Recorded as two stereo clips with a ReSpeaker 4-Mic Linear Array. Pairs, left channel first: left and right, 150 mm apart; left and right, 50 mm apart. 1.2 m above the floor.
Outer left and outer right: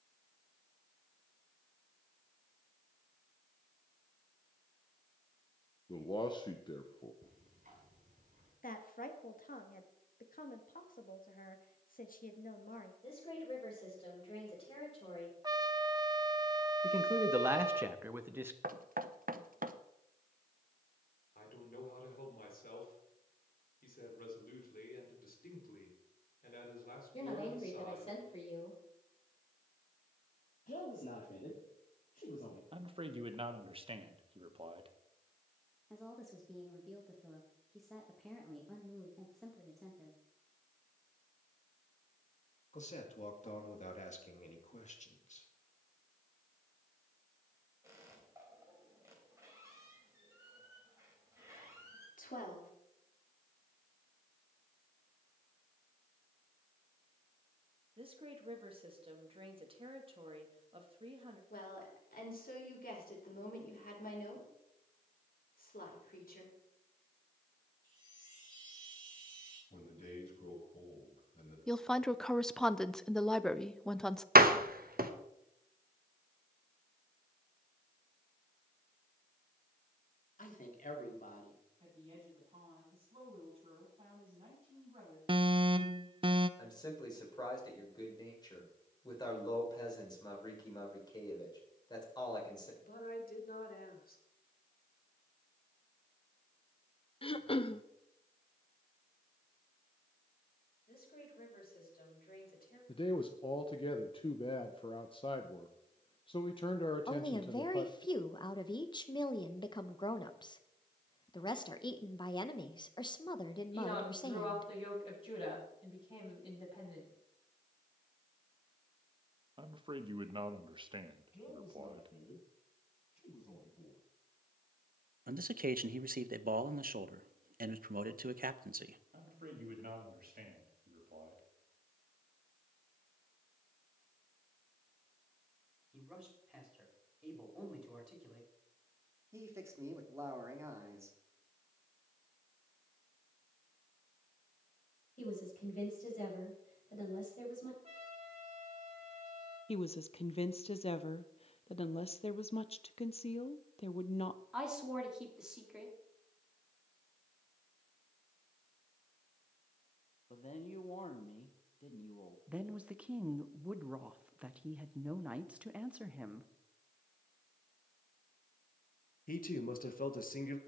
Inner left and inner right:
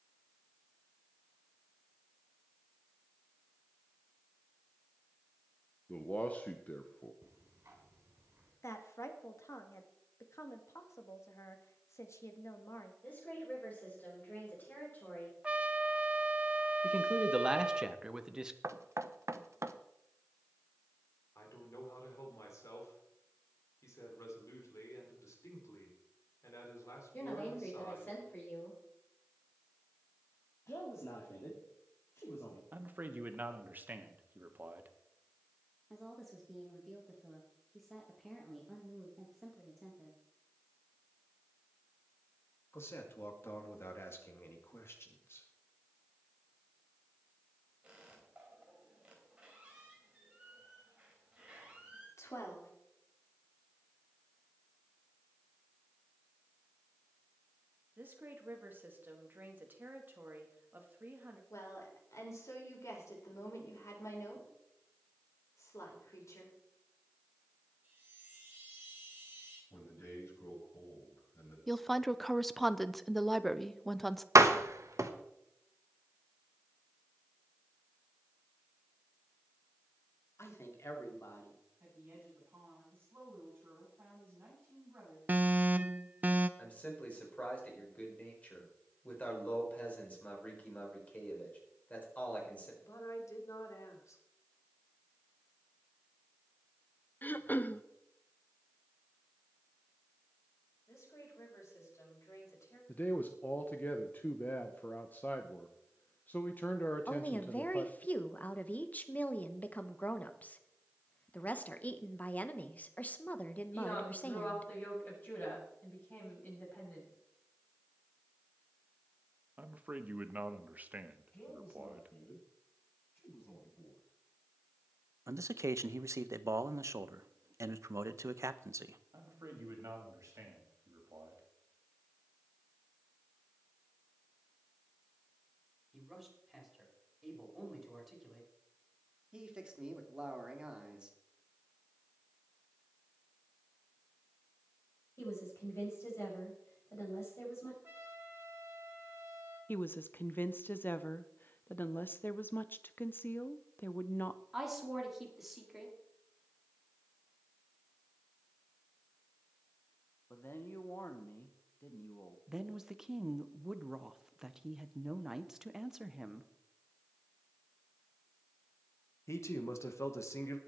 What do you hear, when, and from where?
5.9 s a man speaking: 30° left (ahead or behind), 1.0 m
7.2 s ticking: 60° right (ahead or behind), 4 m
8.6 s a woman speaking: 70° left (ahead or behind), 1.8 m
13.0 s a woman speaking: 30° left (ahead or behind), 4.5 m
15.4 s a trumpet: 25° right (ahead or behind), 0.5 m
16.8 s a man speaking: 15° right (ahead or behind), 0.9 m
18.6 s knocking: 70° right (ahead or behind), 0.7 m
21.4 s a man speaking: 75° left (ahead or behind), 3.5 m
27.1 s a woman speaking: 40° left (ahead or behind), 6 m
30.7 s a man speaking: 65° left (ahead or behind), 3 m
32.7 s a man speaking: 40° right (ahead or behind), 1.4 m
35.9 s a woman speaking: centre (ahead or behind), 1.9 m
42.7 s a man speaking: 55° left (ahead or behind), 2.5 m
47.8 s a squeak: 20° right (ahead or behind), 3.5 m
52.2 s a woman speaking: 70° left (ahead or behind), 3.5 m
58.0 s a woman speaking: 40° right (ahead or behind), 2.5 m
61.5 s a woman speaking: 80° left, 5 m
67.8 s a chime: 35° right (ahead or behind), 8.5 m
69.7 s a man speaking: 50° left (ahead or behind), 7.5 m
71.7 s a woman speaking: 5° left (ahead or behind), 0.6 m
74.3 s a door slam: 85° right, 1.1 m
80.4 s a man speaking: 65° left (ahead or behind), 2.5 m
81.8 s a woman speaking: 40° right (ahead or behind), 9.5 m
85.3 s an alarm: 35° right (ahead or behind), 0.6 m
86.6 s a man speaking: 30° left (ahead or behind), 4 m
92.8 s a woman speaking: 85° left, 2.5 m
97.2 s throat clearing: 35° left (ahead or behind), 0.6 m
100.9 s a woman speaking: 80° left, 6 m
102.9 s a man speaking: 35° left (ahead or behind), 0.8 m
107.1 s a woman speaking: 30° left (ahead or behind), 0.9 m
113.7 s a woman speaking: 35° left (ahead or behind), 7 m
119.6 s a man speaking: 35° right (ahead or behind), 0.9 m
121.3 s a man speaking: 40° left (ahead or behind), 7.5 m
125.3 s a man speaking: 70° right (ahead or behind), 0.6 m
129.1 s a man speaking: 80° right, 2.5 m
135.9 s a man speaking: centre (ahead or behind), 4 m
139.3 s a man speaking: 20° right (ahead or behind), 2.5 m
145.2 s a woman speaking: 60° left (ahead or behind), 6 m
147.8 s a trumpet: 45° right (ahead or behind), 3.5 m
149.7 s a woman speaking: 40° left (ahead or behind), 0.6 m
154.5 s a woman speaking: 5° right (ahead or behind), 3 m
160.3 s a man speaking: 50° left (ahead or behind), 1.2 m
162.5 s a woman speaking: 10° right (ahead or behind), 0.8 m
169.3 s a man speaking: 70° left (ahead or behind), 1.4 m